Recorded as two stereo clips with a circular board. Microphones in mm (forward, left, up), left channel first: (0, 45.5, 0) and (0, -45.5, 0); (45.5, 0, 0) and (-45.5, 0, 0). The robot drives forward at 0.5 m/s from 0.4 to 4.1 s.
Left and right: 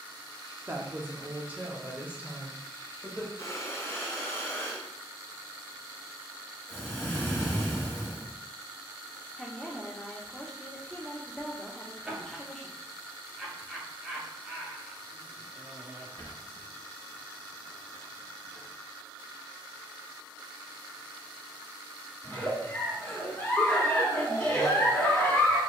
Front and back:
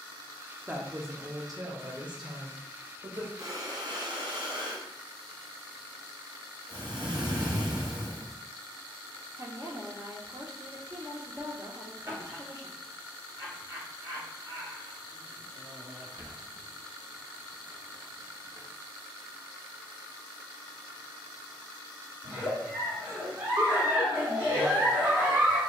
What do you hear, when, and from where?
0.7 s a woman speaking: 125° right, 0.7 m; by 3.3 s 170° right, 1.7 m
3.4 s breathing: 140° left, 0.8 m; by 8.3 s 155° left, 1.0 m
9.4 s a woman speaking: 165° left, 0.9 m
12.1 s laughter: 170° right, 1.1 m
16.2 s a sliding door: 135° left, 0.9 m
22.2 s a giggle: 140° left, 1.7 m